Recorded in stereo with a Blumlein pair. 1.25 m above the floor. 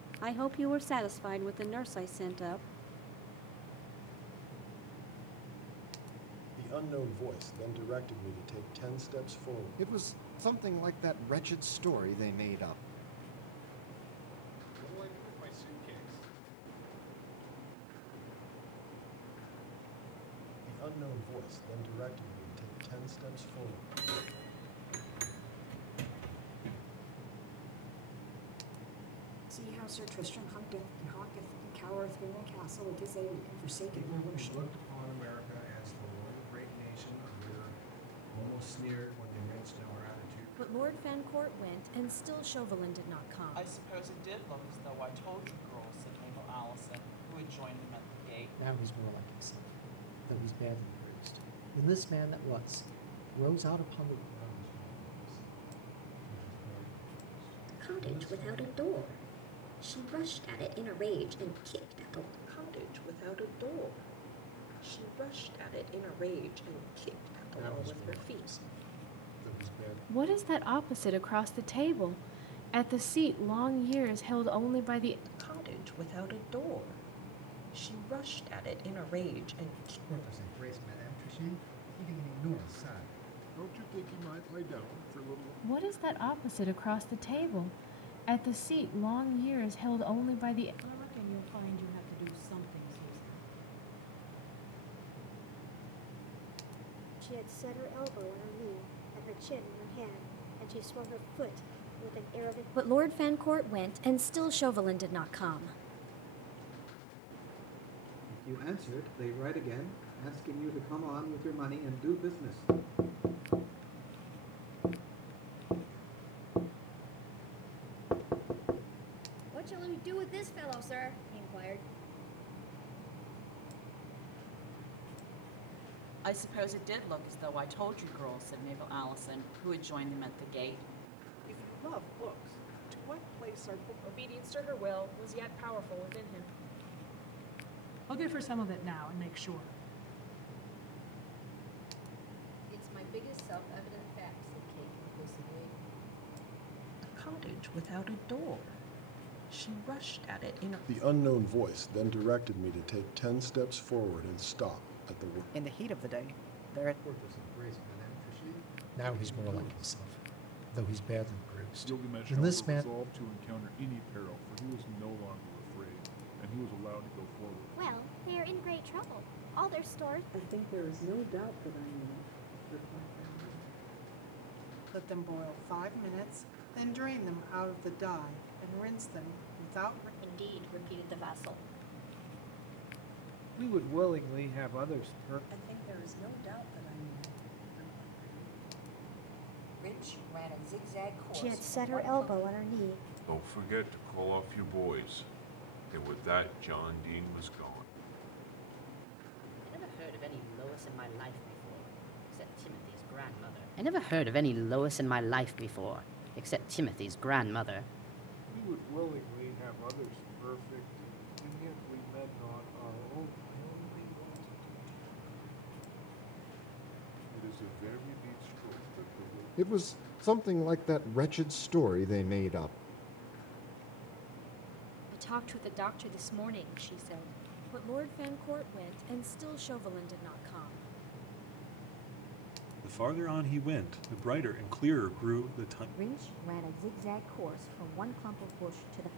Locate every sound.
0.2 s a woman speaking: 20° right, 0.8 m
6.6 s a man speaking: 40° right, 3 m
9.8 s a man speaking: 70° right, 0.6 m
14.8 s a man speaking: 55° right, 4 m
20.7 s a man speaking: 35° right, 3.5 m
23.9 s a bell: 55° right, 1.1 m
29.5 s a woman speaking: 30° right, 4.5 m
33.9 s a man speaking: 50° right, 8 m
40.6 s a woman speaking: 60° right, 1.0 m
43.5 s a woman speaking: 65° right, 5.5 m
48.6 s a man speaking: 70° right, 0.8 m
54.3 s a man speaking: 40° right, 5 m
57.7 s a woman speaking: 25° right, 4.5 m
62.3 s a woman speaking: 55° right, 3.5 m
67.5 s a man speaking: 60° right, 3 m
70.1 s a woman speaking: 40° right, 0.9 m
75.2 s a woman speaking: 25° right, 2.5 m
80.1 s a man speaking: 30° right, 7.5 m
83.5 s a man speaking: 10° right, 1.9 m
85.6 s a woman speaking: 30° left, 0.8 m
90.8 s a woman speaking: 65° right, 1.3 m
97.2 s a woman speaking: 50° right, 2 m
102.8 s a woman speaking: 40° right, 0.7 m
108.3 s a man speaking: 20° right, 3 m
112.7 s knocking: 5° left, 0.9 m
119.5 s a woman speaking: 20° right, 3 m
126.2 s a woman speaking: 60° right, 1.7 m
131.5 s a woman speaking: 35° right, 1.5 m
134.0 s a woman speaking: 30° right, 2 m
138.1 s a woman speaking: 20° right, 2.5 m
142.7 s a woman speaking: 55° right, 6.5 m
147.0 s a woman speaking: 10° right, 1.5 m
150.9 s a man speaking: 45° right, 1.0 m
155.5 s a man speaking: 20° right, 0.7 m
157.0 s a man speaking: 45° right, 3.5 m
159.0 s a man speaking: 10° right, 1.2 m
161.8 s a man speaking: 25° right, 0.6 m
167.8 s a woman speaking: 65° right, 0.6 m
170.3 s a woman speaking: 55° right, 2.5 m
174.9 s a woman speaking: 50° right, 1.9 m
180.2 s a woman speaking: 65° right, 4 m
183.6 s a man speaking: 40° right, 1.0 m
185.5 s a woman speaking: 60° right, 5 m
189.8 s a woman speaking: 65° right, 6 m
191.3 s a woman speaking: 50° right, 1.3 m
193.3 s a man speaking: 70° right, 1.3 m
199.6 s a woman speaking: 40° right, 3 m
203.8 s a woman speaking: 10° right, 0.7 m
208.5 s a man speaking: 60° right, 2 m
213.5 s a man speaking: 70° right, 3.5 m
217.3 s a man speaking: 50° right, 1.3 m
219.6 s a man speaking: 15° left, 0.7 m
225.1 s a woman speaking: 45° right, 1.6 m
227.7 s a woman speaking: 40° right, 0.7 m
232.8 s a man speaking: 35° right, 1.1 m
236.0 s a woman speaking: 45° right, 0.7 m